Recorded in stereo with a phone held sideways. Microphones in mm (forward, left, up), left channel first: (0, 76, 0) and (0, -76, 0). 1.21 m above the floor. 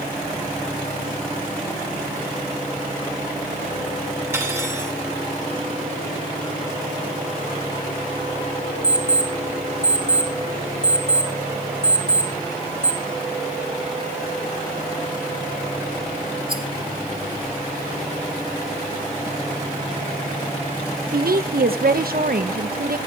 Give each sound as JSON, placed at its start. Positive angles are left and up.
{"t": 4.3, "sound": "cutlery clinking", "side_deg": -20, "distance_m": 3.0}
{"t": 8.8, "sound": "an alarm clock", "side_deg": 75, "distance_m": 2.5}
{"t": 16.5, "sound": "a rattle", "side_deg": -75, "distance_m": 1.6}
{"t": 21.1, "sound": "a woman speaking", "side_deg": -80, "distance_m": 1.1}